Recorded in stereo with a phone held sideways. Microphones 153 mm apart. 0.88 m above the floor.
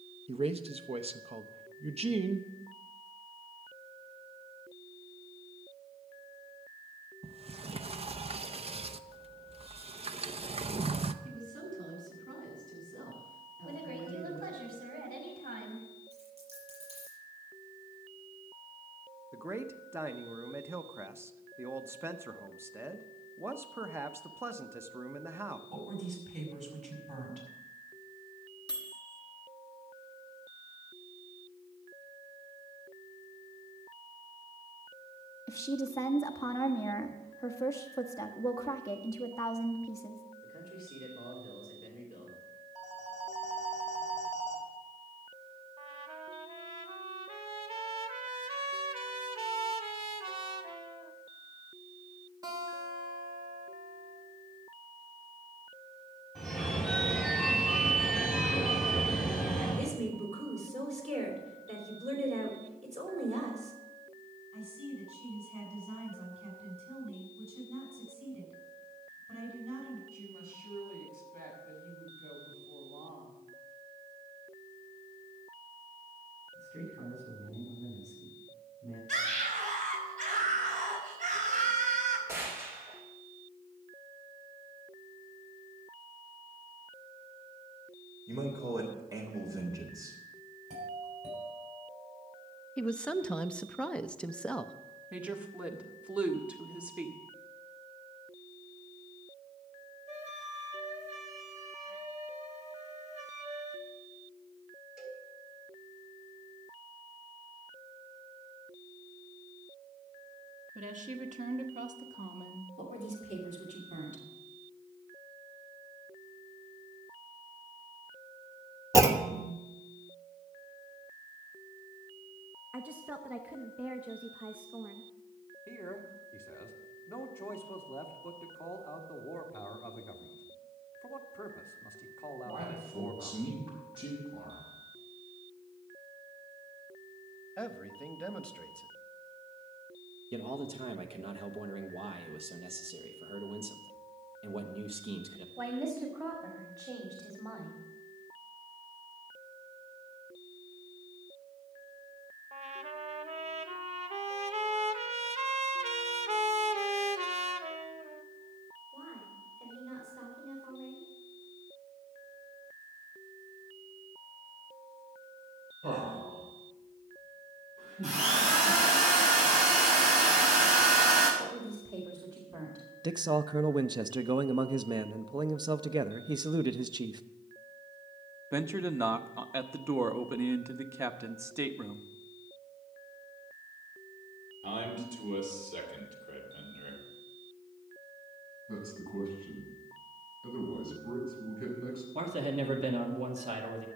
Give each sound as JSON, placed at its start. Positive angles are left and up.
{"t": 0.3, "sound": "a man speaking", "side_deg": -40, "distance_m": 0.8}
{"t": 7.2, "sound": "a sliding door", "side_deg": -40, "distance_m": 0.6}
{"t": 11.2, "sound": "a woman speaking", "side_deg": -60, "distance_m": 7.5}
{"t": 13.7, "sound": "a woman speaking", "side_deg": -80, "distance_m": 4.0}
{"t": 16.1, "sound": "a dropped coin", "side_deg": -45, "distance_m": 7.0}
{"t": 19.3, "sound": "a man speaking", "side_deg": -15, "distance_m": 0.7}
{"t": 25.7, "sound": "a woman speaking", "side_deg": -50, "distance_m": 5.0}
{"t": 28.7, "sound": "a microwave", "side_deg": 30, "distance_m": 1.0}
{"t": 35.5, "sound": "a woman speaking", "side_deg": 20, "distance_m": 1.2}
{"t": 40.4, "sound": "a man speaking", "side_deg": -75, "distance_m": 3.0}
{"t": 42.8, "sound": "a phone ringing", "side_deg": -60, "distance_m": 3.5}
{"t": 45.8, "sound": "a trumpet", "side_deg": -40, "distance_m": 1.2}
{"t": 52.4, "sound": "a guitar", "side_deg": -25, "distance_m": 4.0}
{"t": 56.4, "sound": "a phone ringing", "side_deg": 5, "distance_m": 1.6}
{"t": 59.8, "sound": "a woman speaking", "side_deg": -50, "distance_m": 4.0}
{"t": 64.5, "sound": "a woman speaking", "side_deg": -45, "distance_m": 6.5}
{"t": 70.1, "sound": "a woman speaking", "side_deg": -75, "distance_m": 5.0}
{"t": 76.5, "sound": "a man speaking", "side_deg": -55, "distance_m": 6.5}
{"t": 79.1, "sound": "a scream", "side_deg": -55, "distance_m": 4.5}
{"t": 82.3, "sound": "a gunshot", "side_deg": -15, "distance_m": 3.0}
{"t": 88.3, "sound": "a man speaking", "side_deg": -20, "distance_m": 4.0}
{"t": 90.7, "sound": "a doorbell", "side_deg": -50, "distance_m": 7.5}
{"t": 92.8, "sound": "a woman speaking", "side_deg": 5, "distance_m": 0.6}
{"t": 95.1, "sound": "a woman speaking", "side_deg": -10, "distance_m": 1.5}
{"t": 100.1, "sound": "a flute", "side_deg": -50, "distance_m": 1.6}
{"t": 105.0, "sound": "a cowbell", "side_deg": -5, "distance_m": 3.5}
{"t": 110.8, "sound": "a woman speaking", "side_deg": -55, "distance_m": 1.4}
{"t": 112.8, "sound": "a woman speaking", "side_deg": -55, "distance_m": 3.0}
{"t": 118.9, "sound": "a clunk", "side_deg": -20, "distance_m": 1.1}
{"t": 122.7, "sound": "a woman speaking", "side_deg": -10, "distance_m": 0.9}
{"t": 125.7, "sound": "a man speaking", "side_deg": 15, "distance_m": 1.6}
{"t": 132.4, "sound": "a man speaking", "side_deg": -30, "distance_m": 5.0}
{"t": 137.6, "sound": "a man speaking", "side_deg": 5, "distance_m": 1.0}
{"t": 140.3, "sound": "a man speaking", "side_deg": -40, "distance_m": 1.2}
{"t": 145.6, "sound": "a woman speaking", "side_deg": -25, "distance_m": 1.9}
{"t": 152.5, "sound": "a trumpet", "side_deg": -45, "distance_m": 0.7}
{"t": 158.9, "sound": "a woman speaking", "side_deg": -45, "distance_m": 4.0}
{"t": 165.8, "sound": "laughter", "side_deg": -40, "distance_m": 3.5}
{"t": 168.0, "sound": "a drill", "side_deg": -50, "distance_m": 7.5}
{"t": 171.4, "sound": "a woman speaking", "side_deg": -25, "distance_m": 1.7}
{"t": 173.0, "sound": "a man speaking", "side_deg": -30, "distance_m": 0.5}
{"t": 178.5, "sound": "a man speaking", "side_deg": -15, "distance_m": 0.7}
{"t": 184.6, "sound": "a man speaking", "side_deg": -60, "distance_m": 2.5}
{"t": 188.7, "sound": "a man speaking", "side_deg": -85, "distance_m": 5.0}
{"t": 192.2, "sound": "a man speaking", "side_deg": -45, "distance_m": 2.0}